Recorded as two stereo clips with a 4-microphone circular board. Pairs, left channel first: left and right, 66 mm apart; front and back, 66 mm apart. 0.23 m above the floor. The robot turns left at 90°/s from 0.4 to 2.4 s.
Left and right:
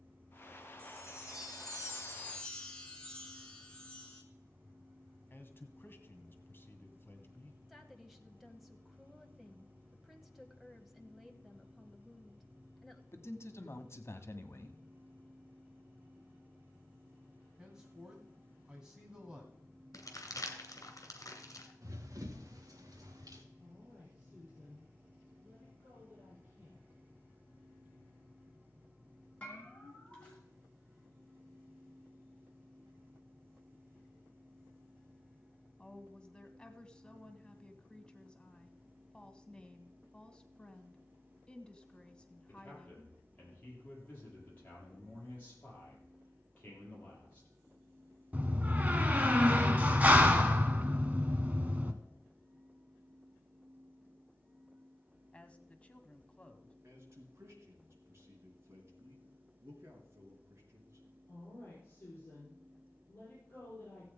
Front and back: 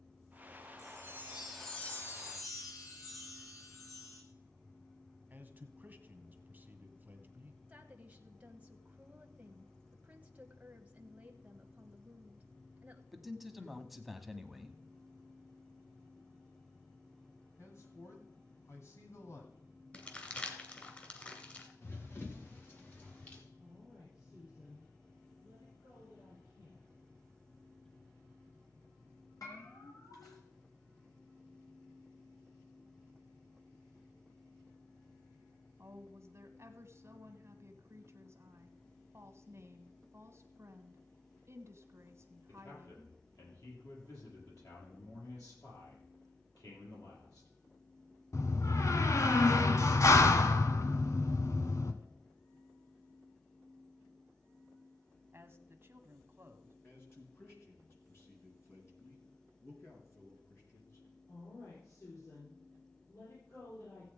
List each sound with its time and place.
0.8 s a chime: 160° left, 2.5 m; by 4.2 s 15° left, 2.5 m
5.3 s a man speaking: 130° left, 1.5 m
7.7 s a woman speaking: 175° right, 1.0 m
13.1 s a man speaking: 95° left, 1.2 m
17.6 s a man speaking: 15° right, 2 m
19.9 s crumpling: 65° left, 2.5 m
21.8 s running footsteps: 55° right, 2.5 m; by 23.4 s 65° right, 3.5 m
23.6 s a woman speaking: 20° right, 6.5 m
29.4 s a bell: 20° left, 4 m
35.8 s a woman speaking: 160° left, 1.6 m
42.5 s a man speaking: 25° left, 7.5 m
48.3 s a door slam: 30° right, 1.2 m
55.3 s a man speaking: 150° left, 1.2 m
56.8 s a man speaking: 45° right, 4 m
61.3 s a woman speaking: 35° left, 5 m